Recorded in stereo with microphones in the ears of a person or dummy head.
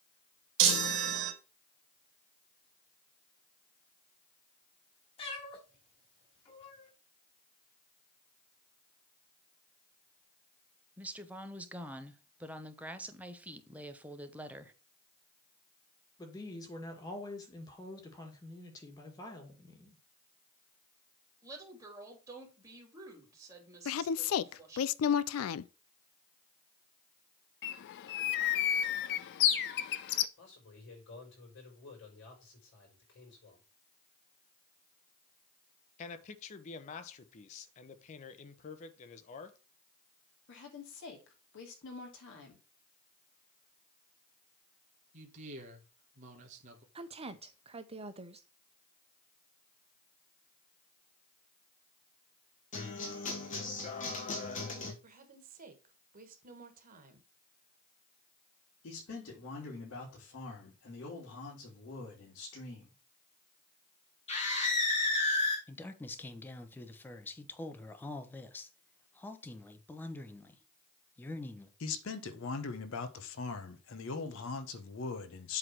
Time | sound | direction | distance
0.6 | a chime | 70° right (ahead or behind) | 1.3 m
5.2 | a cat meowing | 30° left (ahead or behind) | 2.5 m
11.0 | a woman speaking | 10° right (ahead or behind) | 1.0 m
16.2 | a woman speaking | 20° left (ahead or behind) | 1.8 m
21.4 | a woman speaking | 20° right (ahead or behind) | 3 m
23.9 | a woman speaking | 80° left | 0.5 m
27.6 | a bird | 55° left (ahead or behind) | 0.6 m
30.4 | a man speaking | 70° left (ahead or behind) | 4.5 m
36.0 | a man speaking | 40° left (ahead or behind) | 1.1 m
40.5 | a woman speaking | 70° left (ahead or behind) | 3 m
45.1 | a man speaking | 45° right (ahead or behind) | 1.7 m
47.0 | a woman speaking | 30° right (ahead or behind) | 0.9 m
52.7 | a guitar | 40° left (ahead or behind) | 1.5 m
55.0 | a woman speaking | 45° right (ahead or behind) | 1.4 m
58.8 | a man speaking | 80° left | 3 m
64.3 | a scream | 40° left (ahead or behind) | 1.5 m
65.7 | a man speaking | 10° left (ahead or behind) | 1.2 m
71.8 | a man speaking | 70° left (ahead or behind) | 1.4 m